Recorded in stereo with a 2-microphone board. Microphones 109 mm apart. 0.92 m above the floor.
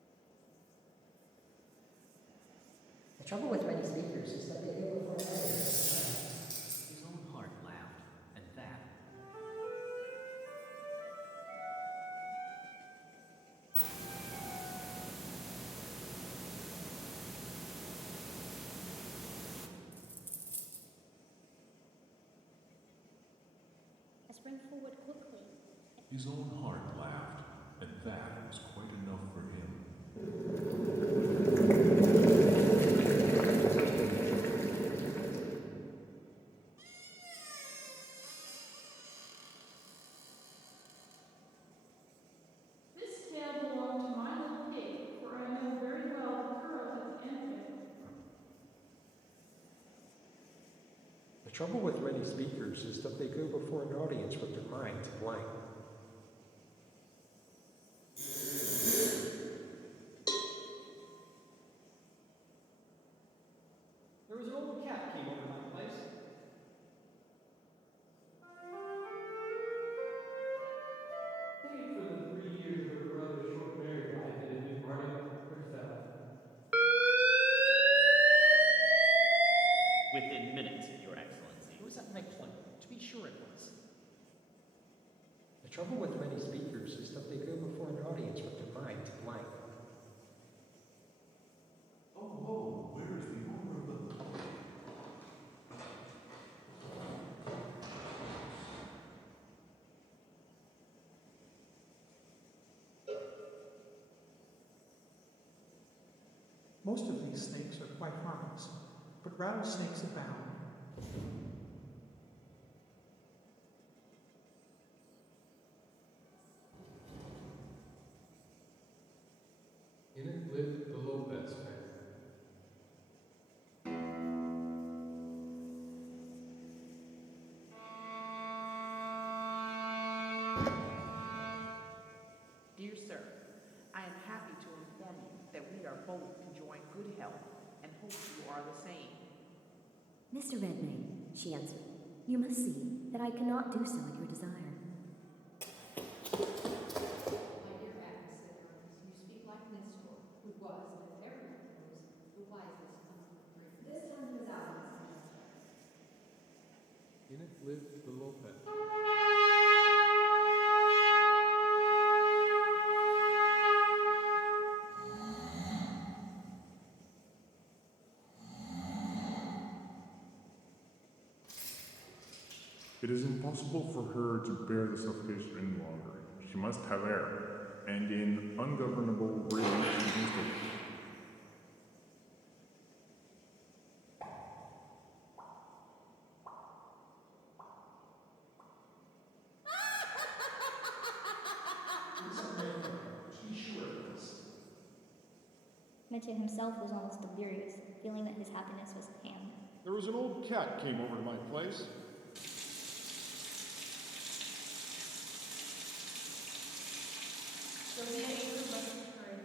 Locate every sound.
3.2 s a man speaking: 30° right (ahead or behind), 1.2 m; by 6.2 s 75° left (ahead or behind), 3.5 m
5.2 s a dropped coin: 40° left (ahead or behind), 2.5 m
6.9 s a man speaking: 15° left (ahead or behind), 1.1 m
9.1 s a flute: 20° right (ahead or behind), 1.8 m
13.7 s a hiss: centre (ahead or behind), 0.7 m
19.9 s a dropped coin: 20° left (ahead or behind), 0.8 m
24.3 s a woman speaking: 70° right (ahead or behind), 0.7 m
26.1 s a man speaking: 45° right (ahead or behind), 1.1 m
30.2 s boiling: 20° left (ahead or behind), 0.7 m
36.8 s a squeak: 25° right (ahead or behind), 1.0 m
43.0 s a woman speaking: 30° right (ahead or behind), 1.9 m
48.0 s a whoosh: 20° right (ahead or behind), 1.0 m
51.5 s a man speaking: 20° left (ahead or behind), 0.8 m
58.2 s a zipper: 80° left, 2.5 m
60.3 s a cowbell: 35° left (ahead or behind), 0.7 m
64.3 s a man speaking: 25° right (ahead or behind), 1.2 m
68.4 s a flute: 30° left (ahead or behind), 1.7 m
71.6 s a man speaking: 25° left (ahead or behind), 2.5 m
76.7 s an alarm: 15° right (ahead or behind), 0.5 m
80.1 s a man speaking: 10° right (ahead or behind), 0.9 m
81.8 s a man speaking: 10° left (ahead or behind), 0.9 m
85.6 s a man speaking: 10° right (ahead or behind), 1.3 m
92.1 s a man speaking: 75° left (ahead or behind), 3 m
94.1 s footsteps: 10° right (ahead or behind), 1.4 m; by 98.8 s 50° left (ahead or behind), 4 m
97.8 s a gunshot: 35° right (ahead or behind), 1.2 m
103.1 s a cowbell: 75° right (ahead or behind), 1.4 m
106.8 s a man speaking: 35° left (ahead or behind), 0.9 m
110.9 s a thud: 70° left (ahead or behind), 1.3 m
116.7 s a cupboard door: 85° right, 1.9 m
120.2 s a man speaking: centre (ahead or behind), 2.5 m
123.8 s a guitar: 10° left (ahead or behind), 1.9 m
127.7 s a violin: 25° left (ahead or behind), 3 m
130.6 s a door slam: 30° left (ahead or behind), 0.6 m
132.8 s a woman speaking: 10° right (ahead or behind), 0.9 m
138.1 s tearing paper: 70° left (ahead or behind), 1.2 m
140.3 s a woman speaking: 20° right (ahead or behind), 0.7 m
145.6 s running footsteps: 25° left (ahead or behind), 0.9 m; by 147.4 s centre (ahead or behind), 2.5 m
147.6 s a woman speaking: 55° left (ahead or behind), 2 m
153.8 s a woman speaking: 70° left (ahead or behind), 3.5 m
157.3 s a man speaking: 5° left (ahead or behind), 0.5 m
158.7 s a trumpet: 65° left (ahead or behind), 1.4 m
164.9 s snoring: 65° left (ahead or behind), 4 m
171.4 s keys jangling: 30° left (ahead or behind), 2.5 m
173.0 s a man speaking: 20° left (ahead or behind), 0.5 m
179.5 s a squeak: 75° left (ahead or behind), 1.5 m
184.2 s a pop: 25° left (ahead or behind), 2.5 m
189.7 s laughter: 50° left (ahead or behind), 0.9 m
192.2 s a man speaking: 25° left (ahead or behind), 3 m
196.1 s a woman speaking: 65° left (ahead or behind), 0.7 m
199.8 s a man speaking: 45° right (ahead or behind), 0.6 m
202.3 s a running tap: 5° right (ahead or behind), 1.2 m
207.9 s a woman speaking: 10° left (ahead or behind), 1.8 m